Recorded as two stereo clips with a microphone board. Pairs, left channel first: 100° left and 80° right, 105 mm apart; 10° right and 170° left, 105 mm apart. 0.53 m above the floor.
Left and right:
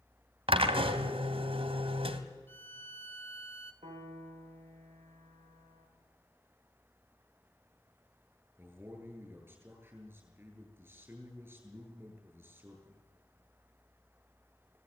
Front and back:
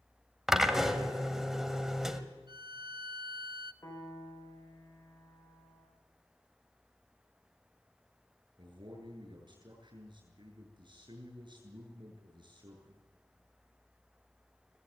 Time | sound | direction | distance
0.5 | a drill | 105° right | 1.7 m
2.5 | a violin | 160° left | 1.5 m
3.8 | a piano | 70° right | 7.5 m
8.6 | a man speaking | 145° right | 8.5 m